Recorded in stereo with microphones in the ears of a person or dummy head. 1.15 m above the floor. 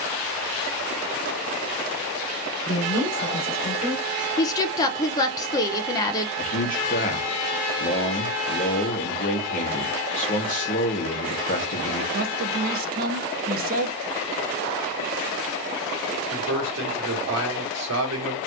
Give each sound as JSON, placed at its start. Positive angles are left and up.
{"t": 2.6, "sound": "a woman speaking", "side_deg": -35, "distance_m": 2.5}
{"t": 4.4, "sound": "a woman speaking", "side_deg": 25, "distance_m": 0.6}
{"t": 6.4, "sound": "a man speaking", "side_deg": 35, "distance_m": 1.1}
{"t": 12.1, "sound": "a man speaking", "side_deg": -45, "distance_m": 1.1}
{"t": 16.3, "sound": "a man speaking", "side_deg": -75, "distance_m": 2.0}